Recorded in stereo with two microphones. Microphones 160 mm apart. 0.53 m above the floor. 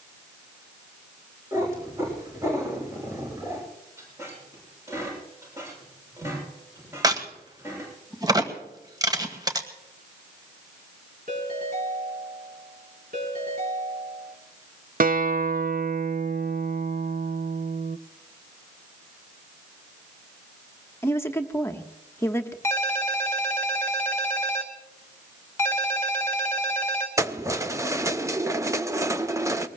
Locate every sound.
1.5 s a cat meowing: 20° right (ahead or behind), 8.5 m
4.0 s a squeak: 20° right (ahead or behind), 7.5 m
7.0 s a crack: 25° right (ahead or behind), 1.6 m
11.3 s a ringtone: 70° right (ahead or behind), 4.5 m
15.0 s a guitar: 65° right (ahead or behind), 0.5 m
21.0 s a woman speaking: 15° left (ahead or behind), 1.0 m
22.6 s a ringtone: 15° left (ahead or behind), 2.5 m
27.2 s keys jangling: 20° right (ahead or behind), 0.8 m